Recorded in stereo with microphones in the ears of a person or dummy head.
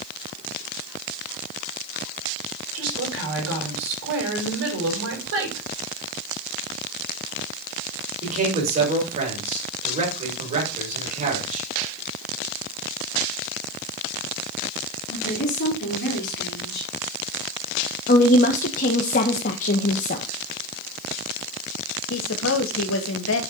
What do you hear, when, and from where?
2.7 s a woman speaking: 80° right, 4.5 m
8.2 s a man speaking: 40° right (ahead or behind), 4.5 m
15.1 s a woman speaking: 70° left (ahead or behind), 3.5 m
18.1 s a woman speaking: 45° left (ahead or behind), 1.0 m
22.1 s a woman speaking: 75° left (ahead or behind), 1.8 m